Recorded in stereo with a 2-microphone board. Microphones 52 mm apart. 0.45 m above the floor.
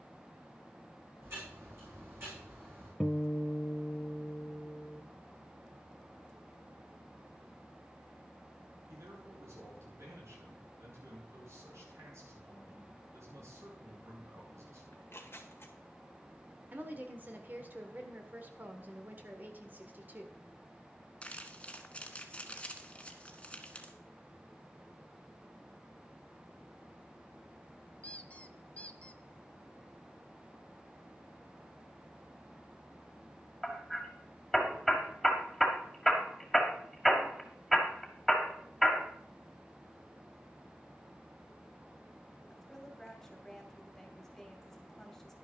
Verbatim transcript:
He therefore resolved to banish him, and to impose such tasks upon him as must certainly bring about resistance. Emily Dickinson appears to have written her first poems in the winter of eighteen sixty-two.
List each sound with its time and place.
1.2 s ticking: 55° right (ahead or behind), 6.5 m
3.0 s a guitar: 15° left (ahead or behind), 0.5 m
8.9 s a man speaking: 70° right (ahead or behind), 7 m
14.9 s tearing paper: 50° left (ahead or behind), 1.7 m
16.7 s a woman speaking: 35° right (ahead or behind), 1.5 m
21.2 s crumpling: 20° left (ahead or behind), 1.3 m
28.0 s a squeak: 25° left (ahead or behind), 0.6 m
33.6 s hammering: centre (ahead or behind), 2 m
42.5 s a woman speaking: 5° left (ahead or behind), 2.5 m